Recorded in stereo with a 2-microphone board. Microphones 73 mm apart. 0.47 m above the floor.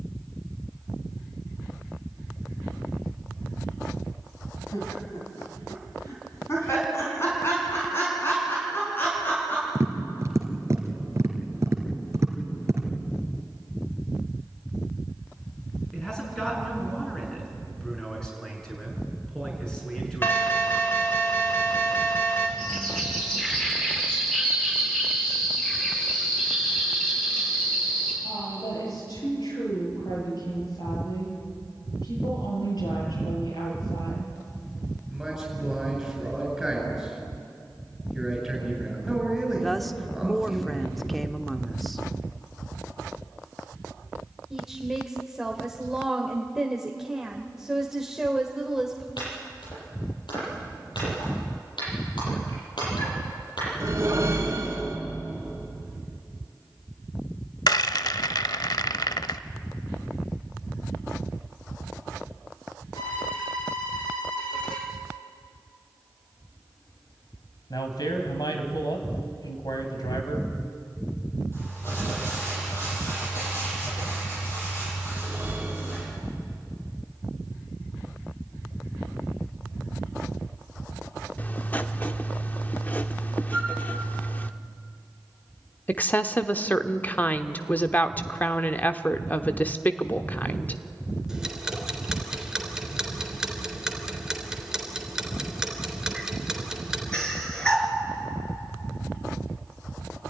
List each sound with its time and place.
4.7 s laughter: 50° left (ahead or behind), 4 m; by 9.6 s 30° left (ahead or behind), 6.5 m
9.8 s tapping: 45° right (ahead or behind), 2.5 m
15.9 s a man speaking: 10° left (ahead or behind), 6 m
20.2 s an alarm: 30° left (ahead or behind), 3 m
22.6 s a bird: 10° left (ahead or behind), 10 m
28.2 s a woman speaking: 70° left (ahead or behind), 9 m
35.1 s a man speaking: 5° right (ahead or behind), 8.5 m
39.6 s a woman speaking: centre (ahead or behind), 1.0 m
44.5 s a woman speaking: 5° right (ahead or behind), 1.6 m
49.2 s chopping: 85° left, 9.5 m
53.8 s a whoosh: 40° right (ahead or behind), 3 m
57.7 s a rattle: 60° left (ahead or behind), 0.7 m
63.0 s a violin: 75° left (ahead or behind), 6 m
67.7 s a man speaking: 65° left (ahead or behind), 3.5 m
71.5 s crumpling: 35° left (ahead or behind), 10 m
75.0 s a whoosh: 20° right (ahead or behind), 4.5 m
81.4 s writing: 25° left (ahead or behind), 0.8 m
83.5 s a flute: 40° left (ahead or behind), 9.5 m
85.9 s a woman speaking: 25° left (ahead or behind), 0.9 m
91.3 s ticking: 10° right (ahead or behind), 3.5 m
97.1 s breathing: 15° left (ahead or behind), 4.5 m